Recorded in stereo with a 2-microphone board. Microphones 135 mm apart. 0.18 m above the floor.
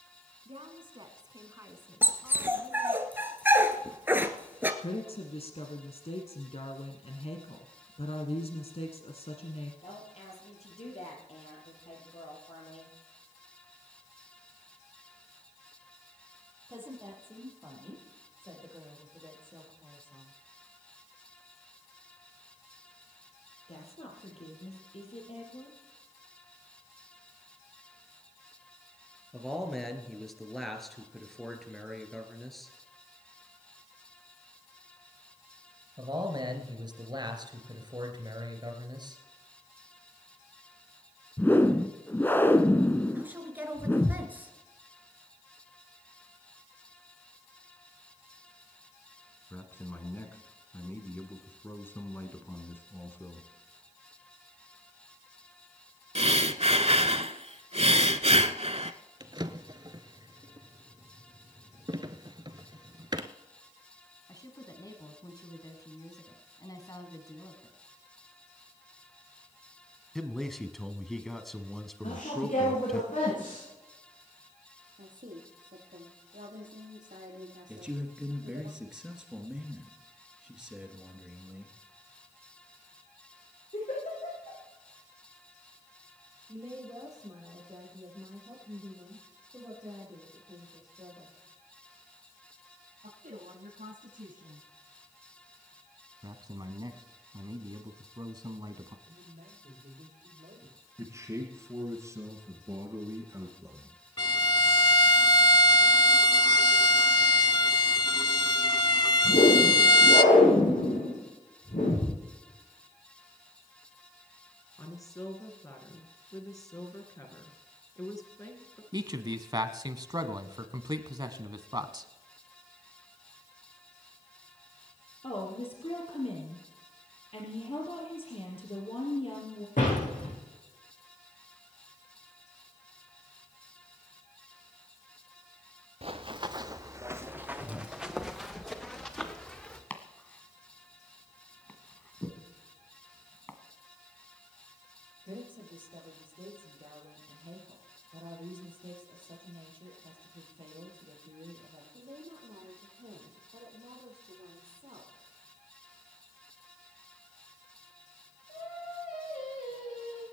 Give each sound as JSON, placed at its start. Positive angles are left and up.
{"t": 0.5, "sound": "a woman speaking", "side_deg": -50, "distance_m": 2.0}
{"t": 2.0, "sound": "a dog barking", "side_deg": -15, "distance_m": 1.3}
{"t": 4.8, "sound": "a woman speaking", "side_deg": 50, "distance_m": 1.6}
{"t": 9.8, "sound": "a woman speaking", "side_deg": 55, "distance_m": 5.0}
{"t": 16.7, "sound": "a woman speaking", "side_deg": -15, "distance_m": 5.5}
{"t": 23.7, "sound": "a woman speaking", "side_deg": 50, "distance_m": 5.0}
{"t": 29.3, "sound": "a man speaking", "side_deg": 0, "distance_m": 2.5}
{"t": 36.0, "sound": "a man speaking", "side_deg": -30, "distance_m": 3.0}
{"t": 41.4, "sound": "a whoosh", "side_deg": 15, "distance_m": 0.9}
{"t": 43.1, "sound": "a woman speaking", "side_deg": -15, "distance_m": 3.0}
{"t": 49.5, "sound": "a man speaking", "side_deg": 15, "distance_m": 1.9}
{"t": 56.1, "sound": "breathing", "side_deg": -50, "distance_m": 0.9}
{"t": 59.2, "sound": "a drawer", "side_deg": -35, "distance_m": 0.9}
{"t": 64.3, "sound": "a woman speaking", "side_deg": 30, "distance_m": 1.6}
{"t": 70.2, "sound": "a man speaking", "side_deg": 0, "distance_m": 1.2}
{"t": 72.0, "sound": "a woman speaking", "side_deg": 75, "distance_m": 10.0}
{"t": 75.0, "sound": "a woman speaking", "side_deg": -75, "distance_m": 7.0}
{"t": 77.7, "sound": "a man speaking", "side_deg": -5, "distance_m": 2.5}
{"t": 83.7, "sound": "a giggle", "side_deg": 75, "distance_m": 7.5}
{"t": 86.5, "sound": "a woman speaking", "side_deg": -20, "distance_m": 6.0}
{"t": 93.0, "sound": "a woman speaking", "side_deg": -75, "distance_m": 6.5}
{"t": 96.2, "sound": "a man speaking", "side_deg": -30, "distance_m": 1.1}
{"t": 99.1, "sound": "a man speaking", "side_deg": -75, "distance_m": 7.5}
{"t": 101.0, "sound": "a man speaking", "side_deg": -20, "distance_m": 2.5}
{"t": 104.2, "sound": "a violin", "side_deg": 35, "distance_m": 0.7}
{"t": 109.2, "sound": "a whoosh", "side_deg": 80, "distance_m": 8.5}
{"t": 114.8, "sound": "a woman speaking", "side_deg": 25, "distance_m": 3.0}
{"t": 118.9, "sound": "a man speaking", "side_deg": -30, "distance_m": 1.1}
{"t": 125.2, "sound": "a woman speaking", "side_deg": 45, "distance_m": 3.0}
{"t": 129.8, "sound": "a door slam", "side_deg": 75, "distance_m": 9.0}
{"t": 136.0, "sound": "running footsteps", "side_deg": -45, "distance_m": 1.2}
{"t": 139.9, "sound": "chopping", "side_deg": 10, "distance_m": 1.6}
{"t": 145.2, "sound": "a woman speaking", "side_deg": -40, "distance_m": 5.0}
{"t": 151.9, "sound": "a woman speaking", "side_deg": -45, "distance_m": 7.0}
{"t": 158.5, "sound": "singing", "side_deg": 65, "distance_m": 4.5}